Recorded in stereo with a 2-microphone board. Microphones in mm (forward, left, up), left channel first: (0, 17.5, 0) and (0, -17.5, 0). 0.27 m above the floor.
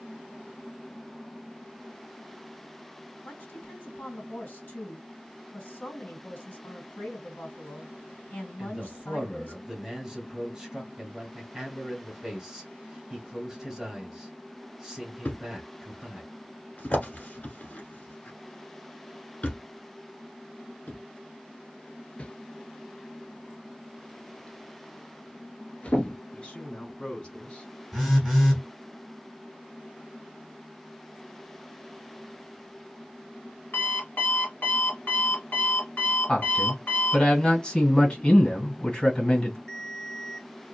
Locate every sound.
3.2 s a woman speaking: 55° left (ahead or behind), 1.9 m
8.6 s a man speaking: 15° right (ahead or behind), 1.1 m
15.2 s a thud: 50° left (ahead or behind), 1.1 m
22.2 s a whoosh: 40° left (ahead or behind), 0.7 m
26.3 s a woman speaking: 25° left (ahead or behind), 1.6 m
27.9 s a phone buzzing: centre (ahead or behind), 1.8 m
33.7 s an alarm clock: 60° left (ahead or behind), 1.4 m
36.3 s a man speaking: 30° left (ahead or behind), 1.7 m
39.7 s a ringtone: 10° left (ahead or behind), 0.8 m